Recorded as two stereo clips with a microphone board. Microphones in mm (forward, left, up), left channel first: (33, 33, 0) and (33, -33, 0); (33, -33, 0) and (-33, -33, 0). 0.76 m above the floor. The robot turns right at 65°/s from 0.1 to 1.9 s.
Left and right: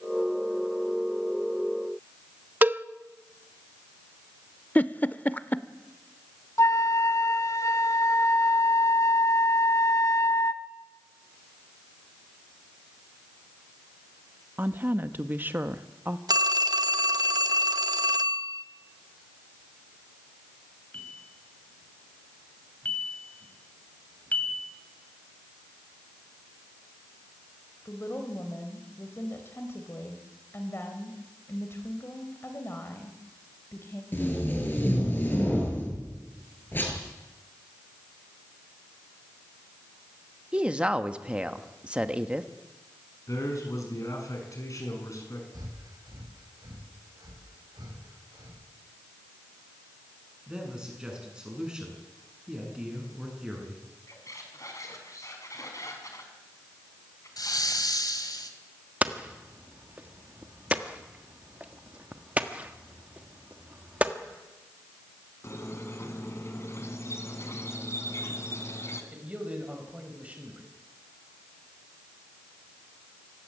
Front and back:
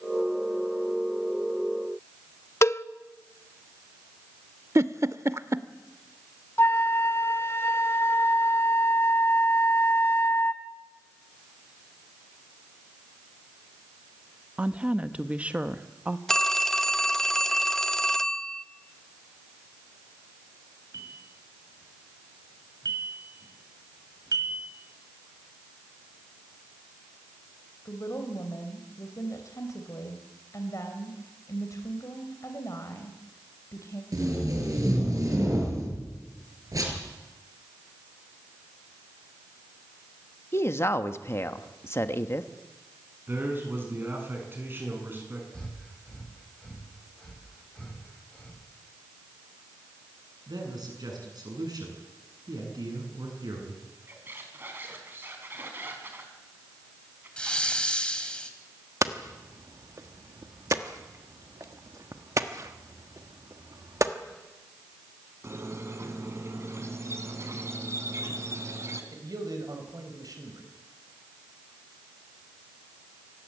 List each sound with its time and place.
2.6 s a cowbell: 35° right, 0.7 m
4.8 s a giggle: 150° left, 0.6 m
6.6 s a flute: 55° left, 1.0 m
14.6 s a woman speaking: 120° right, 1.0 m
16.3 s a phone ringing: 85° right, 0.7 m
20.9 s a bell: 155° left, 3 m
27.9 s a woman speaking: 40° left, 3 m
34.1 s tape being pulled: 150° left, 6 m
40.5 s a woman speaking: 25° right, 1.1 m
43.3 s a man speaking: 125° left, 6 m
45.5 s breathing: 80° right, 5.5 m
50.5 s a man speaking: 170° right, 7 m
54.1 s a squeak: 125° left, 4.5 m
57.4 s a hiss: 75° left, 1.8 m
59.0 s hammering: 155° right, 1.3 m
65.4 s a squeak: 135° left, 2.5 m
69.1 s a man speaking: 160° right, 4.5 m